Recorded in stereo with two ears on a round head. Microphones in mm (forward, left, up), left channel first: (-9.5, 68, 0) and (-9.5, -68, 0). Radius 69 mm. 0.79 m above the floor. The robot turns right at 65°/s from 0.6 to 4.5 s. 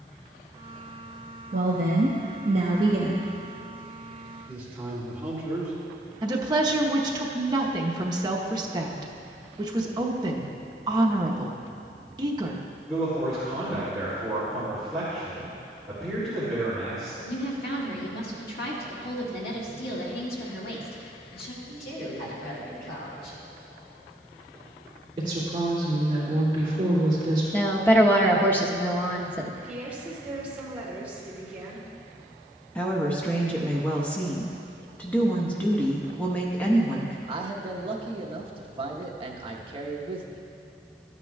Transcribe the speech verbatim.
Well then, now begin. This time the hunters. And a pleasure which took nothing from self-respect, which was open, honorable, eager. Villefort's conduct, therefore, upon reflection, appeared to the Baroness. You have found her, you must contrive to get hold of the net of steel that hangs from your waist, which I too had to learn in college. It surprised me that one before was this... No, better water our horses and go on, said the... Here, sister, some letters, you begin. However strange it may well seem, to do one's duty will make anyone... I have been lucky enough to find it, and I carry it with me.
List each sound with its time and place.
1.5 s a woman speaking: 115° right, 0.8 m; by 3.3 s 5° right, 0.8 m
4.5 s a man speaking: 15° right (ahead or behind), 2 m; by 6.1 s 10° right (ahead or behind), 2 m
6.2 s a woman speaking: 25° right (ahead or behind), 0.8 m
12.9 s a man speaking: centre (ahead or behind), 2 m
17.2 s a woman speaking: 70° left (ahead or behind), 1.9 m
21.6 s a woman speaking: 75° left (ahead or behind), 3.5 m
25.2 s a woman speaking: 30° right (ahead or behind), 2.5 m
27.5 s a woman speaking: 10° left (ahead or behind), 0.8 m
29.6 s a woman speaking: 10° right (ahead or behind), 2 m
32.8 s a woman speaking: 10° left (ahead or behind), 0.9 m
37.3 s a man speaking: 35° right (ahead or behind), 0.9 m